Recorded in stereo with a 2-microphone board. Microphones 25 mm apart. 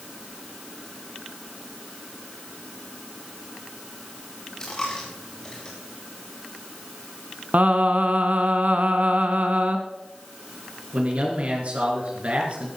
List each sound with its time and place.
4.6 s a dropped coin: 30° left (ahead or behind), 4 m
7.5 s singing: 60° right (ahead or behind), 1.4 m
10.9 s a man speaking: 50° right (ahead or behind), 4.5 m